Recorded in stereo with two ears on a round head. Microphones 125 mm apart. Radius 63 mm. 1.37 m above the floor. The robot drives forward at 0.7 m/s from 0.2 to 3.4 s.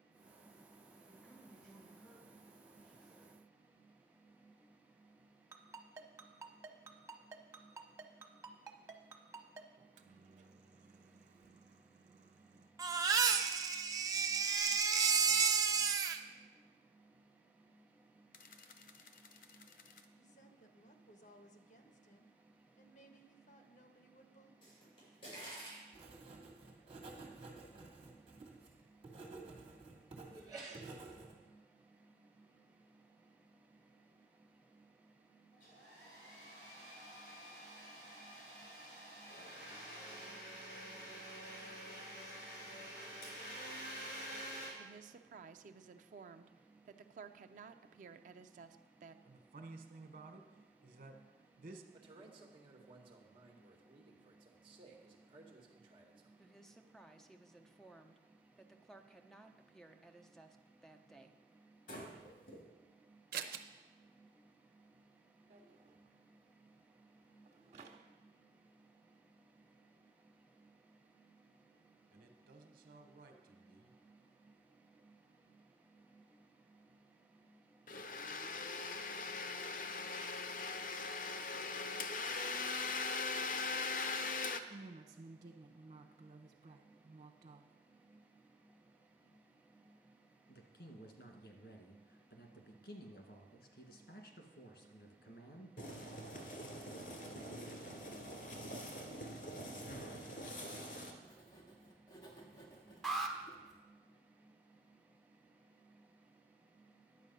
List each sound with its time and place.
1.1 s a man speaking: 10° left (ahead or behind), 1.1 m; by 3.4 s 5° left (ahead or behind), 2.5 m
5.5 s a ringtone: 20° right (ahead or behind), 0.9 m
9.8 s a microwave: 60° right (ahead or behind), 0.8 m
12.8 s a baby crying: 25° right (ahead or behind), 0.7 m
18.3 s a camera shutter: 70° left (ahead or behind), 0.7 m
20.2 s a woman speaking: 60° left (ahead or behind), 1.2 m
24.6 s a pop: 40° left (ahead or behind), 6 m
25.9 s writing: 40° right (ahead or behind), 2.5 m
30.3 s a sneeze: 25° right (ahead or behind), 5.5 m
35.5 s a hair dryer: 70° left (ahead or behind), 5 m
39.3 s a blender: 75° left (ahead or behind), 4 m
44.8 s a woman speaking: 60° right (ahead or behind), 0.6 m
49.2 s a man speaking: 65° right (ahead or behind), 1.3 m
51.9 s a man speaking: 40° right (ahead or behind), 2 m
56.4 s a woman speaking: 5° left (ahead or behind), 0.8 m
61.9 s breathing: 70° left (ahead or behind), 2 m
63.3 s scissors: 70° right (ahead or behind), 0.8 m
65.5 s a drawer: 50° right (ahead or behind), 1.3 m
72.1 s a man speaking: 65° right (ahead or behind), 1.3 m
77.9 s a blender: 65° left (ahead or behind), 0.6 m
84.7 s a woman speaking: 50° right (ahead or behind), 0.8 m
90.5 s a man speaking: 80° left, 1.7 m
95.8 s boiling: 65° left (ahead or behind), 1.7 m
101.2 s writing: 30° left (ahead or behind), 1.8 m
103.0 s an alarm: centre (ahead or behind), 1.2 m